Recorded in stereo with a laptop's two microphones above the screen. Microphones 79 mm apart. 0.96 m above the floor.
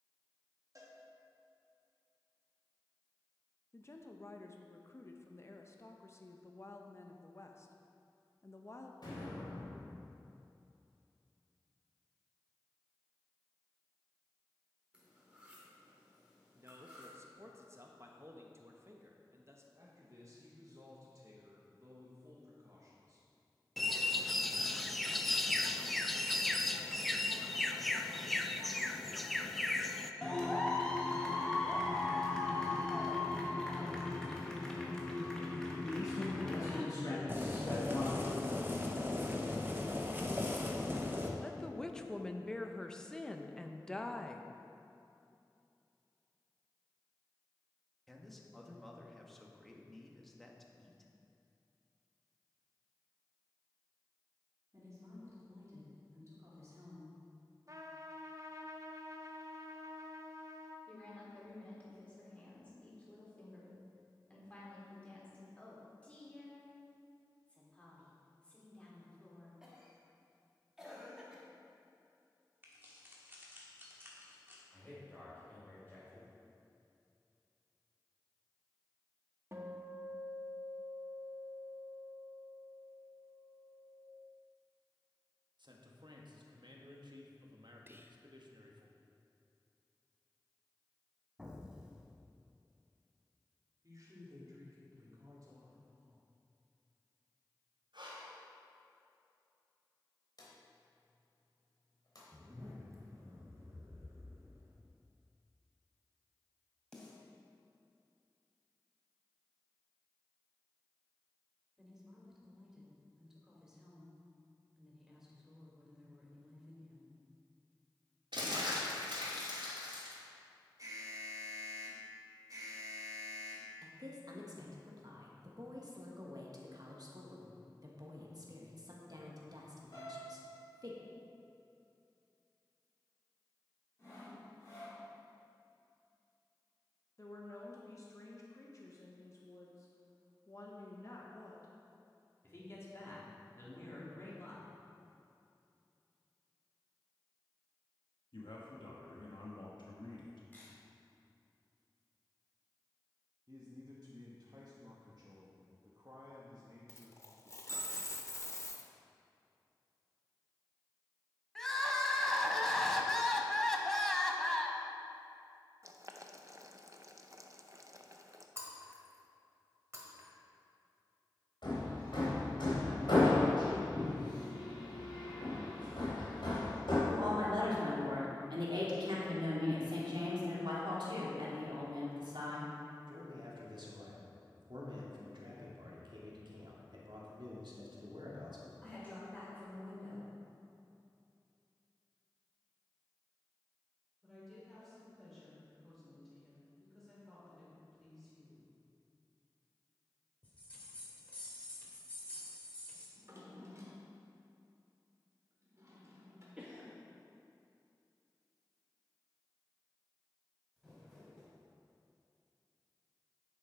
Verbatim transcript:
The gentle riders were recruited from the aristocracy of the wild men of the West, and the wild Nelithra supports itself by holding to her finger, and thus after this he resolved to take her, though with full precautions. Let the witch woman bear her sin and die. Can this other mother have so great a need as that to eat? Then his mind alighted and took off his helm. He ran up every minute to kiss her hands, each little finger, and finally he danced an "Oh dear," said Polly, sitting down on the floor. I hate dark and rejected. Sent to France as Commander-in-Chief of American Expeditionary Force. Usually they drink and play cards a lot at home. Then his mind alighted and took off his helm. And then he asked his lord whether there were any life in him. At this unexpected reply, the boy slunk away to the college schoolroom, their buoyant spirits sunk down into dust and ashes. Fig- There were known to be strange creatures in these woods. One knew not what. If he gets back, he'll mirror great luck. You have the diary, and I want to read it. He is neither to be enticed nor cajoled. The cry of his nature. Shortly after this arrival, four men from a trapping party came into camp and brought the news as to the whereabouts of... I had dropped back from the window. But I did have some pleasure in proposing it to him, because I thought that it would please you.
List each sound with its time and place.
0.8 s a cowbell: 45° right (ahead or behind), 1.4 m
3.7 s a woman speaking: 35° left (ahead or behind), 0.9 m
9.0 s an explosion: 60° left (ahead or behind), 3.5 m
14.9 s cutlery clinking: 15° right (ahead or behind), 1.8 m
16.6 s a man speaking: 35° right (ahead or behind), 1.1 m
19.7 s a man speaking: 45° right (ahead or behind), 1.1 m
23.8 s a bird: centre (ahead or behind), 0.6 m
30.2 s a clap: 10° left (ahead or behind), 1.1 m
35.8 s a man speaking: 50° left (ahead or behind), 1.8 m
37.3 s boiling: 25° right (ahead or behind), 0.9 m
41.4 s a woman speaking: 5° left (ahead or behind), 0.5 m
48.1 s a man speaking: 5° left (ahead or behind), 1.5 m
54.7 s a woman speaking: 40° right (ahead or behind), 2.5 m
57.7 s a trumpet: 45° right (ahead or behind), 0.7 m
60.9 s a woman speaking: 15° left (ahead or behind), 3.5 m
65.6 s a woman speaking: 15° left (ahead or behind), 3 m
69.6 s a cough: 10° right (ahead or behind), 1.8 m
72.6 s keys jangling: 25° right (ahead or behind), 1.4 m
74.7 s a man speaking: 25° left (ahead or behind), 3.5 m
79.5 s a guitar: 35° right (ahead or behind), 1.5 m
85.6 s a man speaking: 70° right (ahead or behind), 1.3 m
87.9 s whispering: 30° right (ahead or behind), 0.5 m
91.4 s an explosion: 10° right (ahead or behind), 1.1 m
93.8 s a woman speaking: 45° right (ahead or behind), 2 m
97.9 s breathing: 85° right, 3 m
100.4 s a drawer: 60° left (ahead or behind), 3 m
102.3 s a zipper: 40° right (ahead or behind), 2.5 m
106.9 s a snare drum: 10° left (ahead or behind), 2.5 m
111.8 s a woman speaking: 5° right (ahead or behind), 3 m
118.3 s crumpling: 75° right (ahead or behind), 3 m
120.8 s an alarm: 45° right (ahead or behind), 3 m
123.8 s a woman speaking: 55° right (ahead or behind), 1.5 m
129.9 s a piano: 55° left (ahead or behind), 3 m
134.0 s sawing: 40° left (ahead or behind), 3 m
137.2 s a woman speaking: 40° left (ahead or behind), 1.1 m
142.4 s a man speaking: 35° left (ahead or behind), 1.7 m
148.3 s a man speaking: 75° left (ahead or behind), 1.3 m
150.5 s a camera shutter: 25° left (ahead or behind), 2.5 m
153.5 s a man speaking: 55° right (ahead or behind), 1.0 m
156.9 s a dropped coin: 40° left (ahead or behind), 0.7 m
161.6 s crying: 5° left (ahead or behind), 0.9 m
165.8 s boiling: 40° right (ahead or behind), 0.5 m
168.6 s breaking glass: 35° right (ahead or behind), 1.9 m
171.6 s hammering: 80° left, 3.5 m
177.1 s a woman speaking: 75° right (ahead or behind), 2.5 m
183.1 s a man speaking: 75° right (ahead or behind), 2 m
188.8 s a woman speaking: 20° left (ahead or behind), 3 m
194.2 s a woman speaking: centre (ahead or behind), 3.5 m
200.4 s a bell: 20° left (ahead or behind), 2.5 m
203.2 s a drawer: 40° right (ahead or behind), 1.4 m
206.6 s a cough: 10° right (ahead or behind), 1.4 m
210.8 s crumpling: centre (ahead or behind), 3.5 m